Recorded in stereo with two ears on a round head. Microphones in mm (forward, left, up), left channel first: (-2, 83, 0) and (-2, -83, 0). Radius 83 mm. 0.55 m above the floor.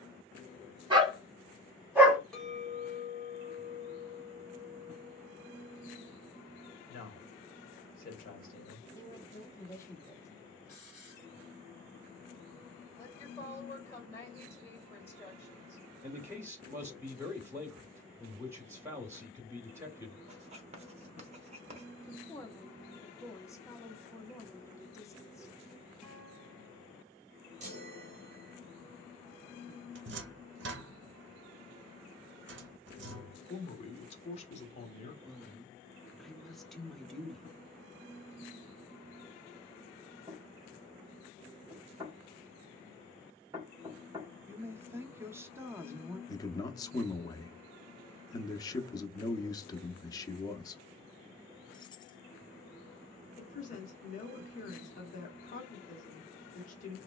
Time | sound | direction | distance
0.9 | a dog barking | 25° right (ahead or behind) | 1.8 m
2.3 | a clink | 5° left (ahead or behind) | 1.3 m
6.9 | a man speaking | 50° left (ahead or behind) | 1.9 m
8.9 | a woman speaking | 15° left (ahead or behind) | 1.0 m
10.7 | a hiss | 40° left (ahead or behind) | 2 m
12.9 | a woman speaking | 15° left (ahead or behind) | 2.5 m
16.0 | a man speaking | 15° right (ahead or behind) | 0.9 m
20.3 | writing | 35° right (ahead or behind) | 1.1 m
22.1 | a woman speaking | 15° left (ahead or behind) | 1.1 m
26.0 | a guitar | centre (ahead or behind) | 2 m
27.6 | a chime | 40° right (ahead or behind) | 1.9 m
29.9 | a cupboard door | 65° right (ahead or behind) | 0.7 m
33.5 | a man speaking | 35° left (ahead or behind) | 1.3 m
35.2 | a woman speaking | centre (ahead or behind) | 0.8 m
40.3 | knocking | 20° right (ahead or behind) | 1.5 m
44.5 | a man speaking | 15° right (ahead or behind) | 0.6 m
46.3 | a man speaking | 20° left (ahead or behind) | 0.6 m
51.7 | keys jangling | 25° left (ahead or behind) | 0.9 m
53.4 | a woman speaking | 45° left (ahead or behind) | 1.1 m